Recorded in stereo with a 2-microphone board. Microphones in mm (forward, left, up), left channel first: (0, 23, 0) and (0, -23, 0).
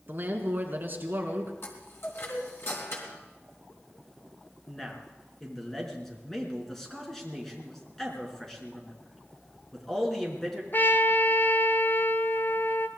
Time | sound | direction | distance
0.1 | a woman speaking | 45° right (ahead or behind) | 3 m
1.6 | a chime | 60° left (ahead or behind) | 3.5 m
4.7 | a man speaking | 5° left (ahead or behind) | 4 m
10.7 | a trumpet | 40° left (ahead or behind) | 0.8 m